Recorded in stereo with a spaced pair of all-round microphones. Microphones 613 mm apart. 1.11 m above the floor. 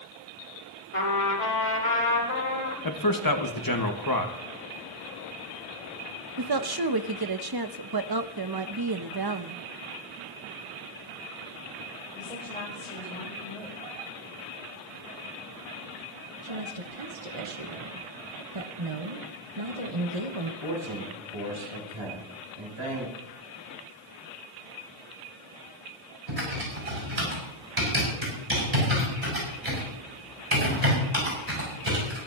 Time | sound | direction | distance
0.9 | a trumpet | 65° left (ahead or behind) | 7.5 m
2.8 | a man speaking | 35° left (ahead or behind) | 1.7 m
6.4 | a woman speaking | 40° right (ahead or behind) | 0.8 m
12.1 | a woman speaking | 10° left (ahead or behind) | 4.5 m
16.4 | a woman speaking | 50° right (ahead or behind) | 1.3 m
20.6 | a man speaking | 50° right (ahead or behind) | 6.5 m
26.3 | typing on a keyboard | 85° right | 7 m